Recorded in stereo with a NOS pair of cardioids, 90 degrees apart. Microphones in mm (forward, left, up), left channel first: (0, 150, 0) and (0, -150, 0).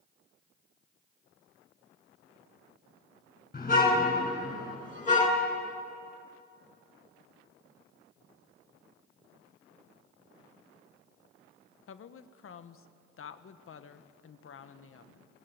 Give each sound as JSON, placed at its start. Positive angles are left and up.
{"t": 3.5, "sound": "a car horn", "azimuth_deg": 30, "distance_m": 6.5}
{"t": 11.9, "sound": "a woman speaking", "azimuth_deg": 50, "distance_m": 1.4}